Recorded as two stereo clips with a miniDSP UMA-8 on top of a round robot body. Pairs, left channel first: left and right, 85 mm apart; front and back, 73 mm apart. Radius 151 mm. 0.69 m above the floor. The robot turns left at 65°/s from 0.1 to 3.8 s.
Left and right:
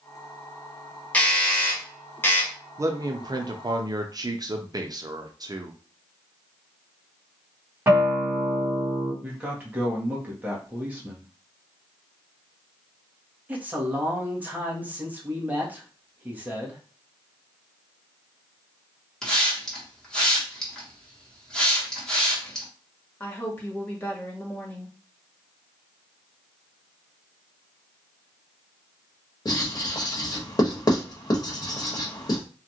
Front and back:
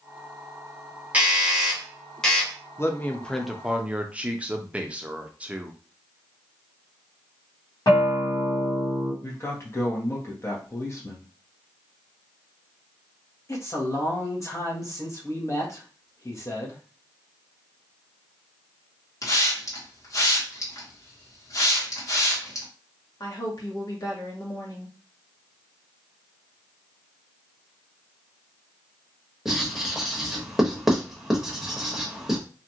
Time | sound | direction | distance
1.1 | a doorbell | 145° left | 1.3 m
2.8 | a man speaking | 45° right | 0.7 m
7.9 | a guitar | 25° right | 2 m
9.2 | a man speaking | 25° right | 1.3 m
13.5 | a man speaking | 25° right | 1.3 m
19.2 | a hiss | 10° left | 1.7 m
23.2 | a woman speaking | 30° left | 1.6 m
29.4 | writing | 95° left | 1.3 m